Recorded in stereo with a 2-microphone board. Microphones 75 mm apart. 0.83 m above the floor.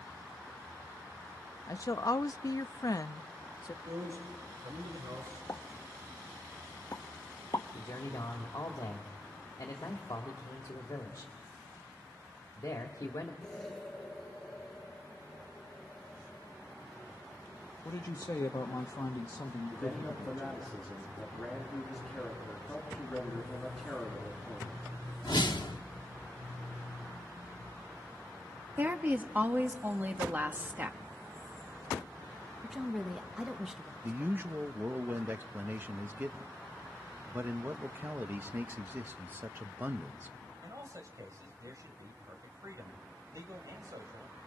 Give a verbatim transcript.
I shall always be your friend. Suppose come to the house. He journeyed on all day, and at nightfall he came to a village. There he went. What did you say about my finding something different? The fanaticism that ran through his character helped to render him a terrible opponent. Therapy is always only the last step. John, really, I don't wish to... The usual whirlwind explanation is given. But in what locality snakes exist in such abundance? In all such cases, there should be perfect freedom, legal and social,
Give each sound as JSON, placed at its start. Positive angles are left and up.
{"t": 1.7, "sound": "a woman speaking", "side_deg": 50, "distance_m": 0.5}
{"t": 3.8, "sound": "a man speaking", "side_deg": -65, "distance_m": 10.0}
{"t": 5.5, "sound": "a pop", "side_deg": 40, "distance_m": 1.1}
{"t": 7.7, "sound": "a man speaking", "side_deg": 50, "distance_m": 2.5}
{"t": 13.4, "sound": "an explosion", "side_deg": 5, "distance_m": 4.0}
{"t": 17.9, "sound": "a woman speaking", "side_deg": 45, "distance_m": 1.2}
{"t": 19.7, "sound": "a man speaking", "side_deg": 10, "distance_m": 8.5}
{"t": 25.2, "sound": "a whoosh", "side_deg": 75, "distance_m": 1.0}
{"t": 28.8, "sound": "a woman speaking", "side_deg": -25, "distance_m": 1.5}
{"t": 32.6, "sound": "a woman speaking", "side_deg": -10, "distance_m": 1.0}
{"t": 34.0, "sound": "a man speaking", "side_deg": -25, "distance_m": 0.8}
{"t": 40.6, "sound": "a man speaking", "side_deg": -45, "distance_m": 3.5}